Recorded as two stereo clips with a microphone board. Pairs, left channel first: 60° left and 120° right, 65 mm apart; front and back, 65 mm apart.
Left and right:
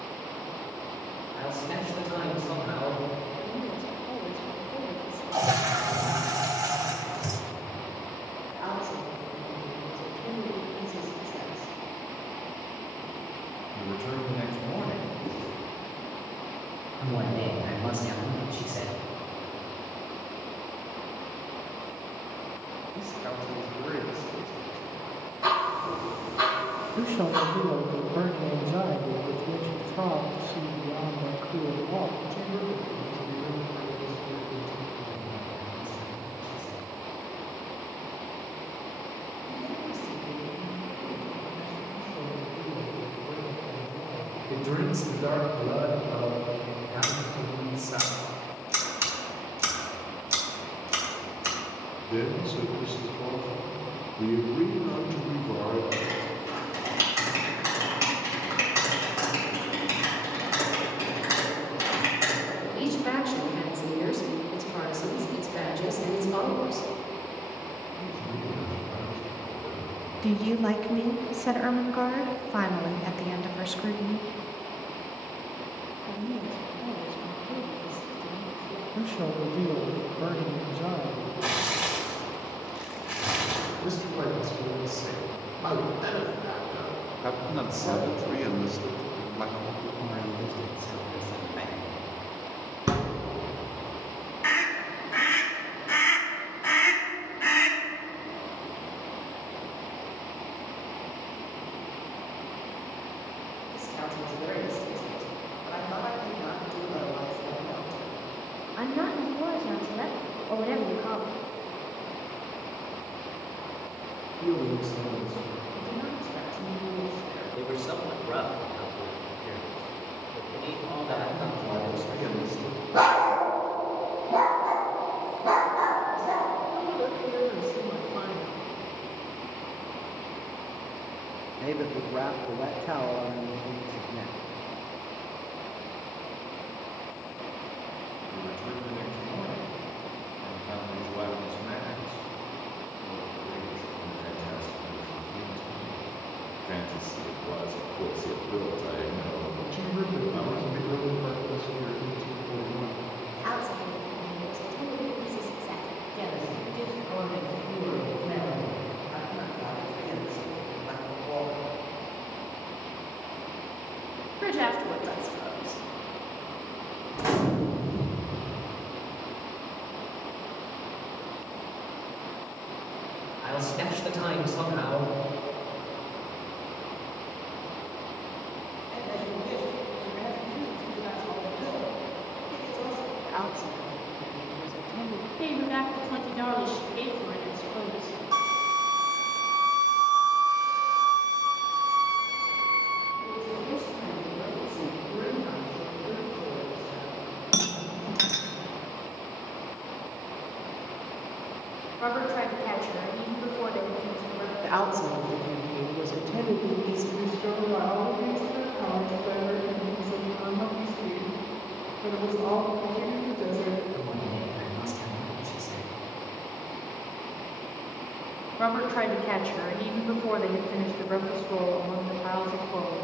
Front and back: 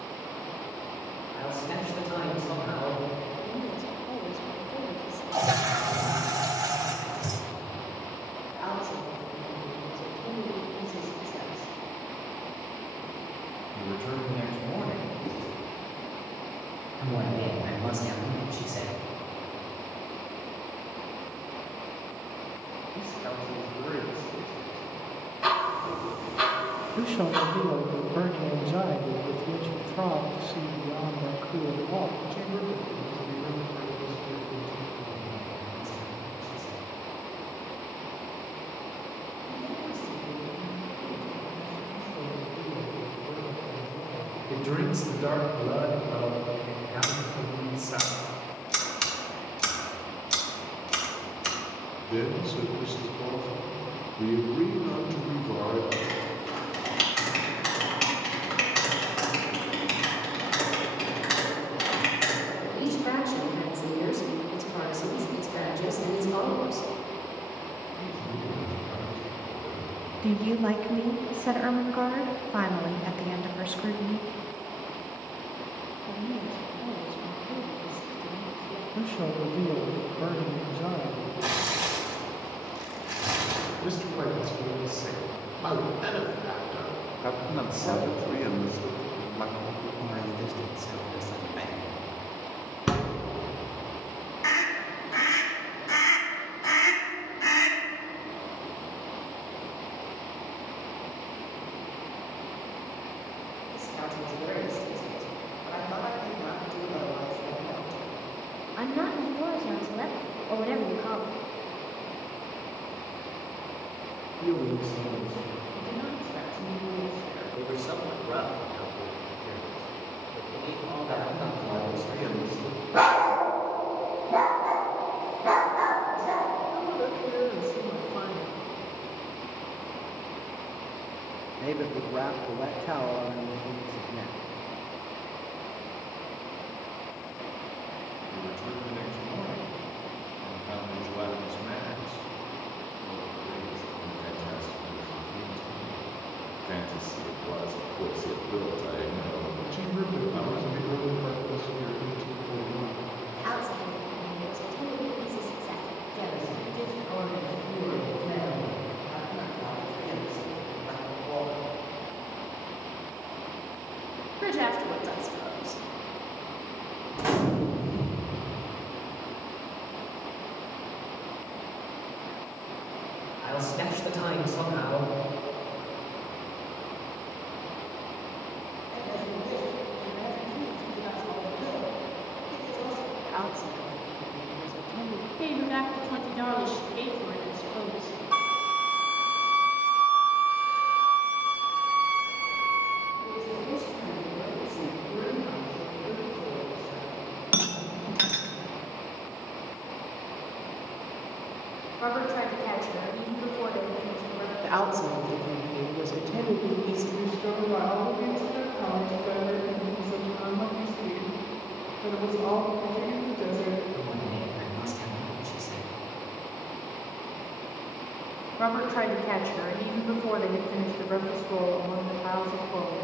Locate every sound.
1.3 s a man speaking: 60° right, 1.8 m
3.4 s a woman speaking: 5° left, 1.1 m
5.3 s a toilet flushing: 155° right, 0.8 m
8.5 s a woman speaking: 80° right, 2.5 m
13.7 s a man speaking: 50° left, 1.3 m
15.2 s writing: 15° right, 3.5 m
17.0 s a man speaking: 160° right, 1.2 m
22.9 s a man speaking: 45° right, 0.8 m
25.4 s ticking: 95° right, 3 m
27.0 s a man speaking: 110° right, 0.7 m
32.2 s a man speaking: 110° right, 1.8 m
34.9 s a man speaking: 175° left, 1.6 m
39.5 s a woman speaking: 125° right, 3 m
41.9 s a man speaking: 15° right, 2 m
44.5 s a man speaking: 100° right, 1.8 m
47.0 s scissors: 80° right, 1.9 m
52.1 s a man speaking: 55° left, 1.0 m
55.9 s writing: 80° right, 2.5 m
62.6 s a woman speaking: 25° right, 2 m
68.0 s a man speaking: 75° right, 3 m
70.2 s a woman speaking: 155° left, 0.6 m
76.1 s a woman speaking: 140° right, 0.9 m
79.0 s a man speaking: 55° right, 0.7 m
81.4 s tearing paper: 165° left, 1.6 m
83.8 s a man speaking: 110° right, 1.3 m
87.2 s a man speaking: 30° right, 0.8 m
90.0 s a man speaking: 100° left, 1.0 m
92.9 s a thud: 90° right, 1.0 m
94.4 s a scream: 10° left, 1.4 m
103.7 s a man speaking: 20° left, 1.1 m
108.8 s a woman speaking: 130° right, 0.8 m
114.4 s a man speaking: 5° right, 1.1 m
115.7 s a woman speaking: 130° right, 1.4 m
117.5 s a man speaking: 155° left, 1.5 m
121.1 s a man speaking: 120° right, 2.5 m
122.9 s a dog barking: 120° right, 2.5 m
126.7 s a woman speaking: 50° right, 1.2 m
131.6 s a man speaking: 145° right, 0.6 m
138.3 s a man speaking: 105° right, 1.1 m
144.0 s a man speaking: 35° left, 0.9 m
149.6 s a man speaking: 170° right, 1.4 m
153.4 s a woman speaking: 145° right, 1.5 m
156.1 s a man speaking: 55° right, 2.5 m
159.1 s a man speaking: 65° right, 3 m
164.4 s a woman speaking: 170° right, 1.0 m
167.1 s a gunshot: 140° right, 1.5 m
173.4 s a man speaking: 45° right, 1.8 m
178.9 s a man speaking: 5° right, 2.5 m
183.2 s a woman speaking: 175° right, 0.8 m
185.4 s a woman speaking: 40° left, 1.1 m
188.3 s a flute: 115° right, 0.5 m
193.2 s a woman speaking: straight ahead, 2 m
195.0 s a woman speaking: 65° right, 2 m
197.5 s a rattle: 135° right, 0.7 m
202.0 s a woman speaking: 15° left, 1.3 m
204.6 s a woman speaking: 160° right, 1.0 m
207.2 s a woman speaking: 70° right, 2.5 m
213.9 s a man speaking: 150° right, 1.8 m
218.6 s a woman speaking: 5° left, 0.9 m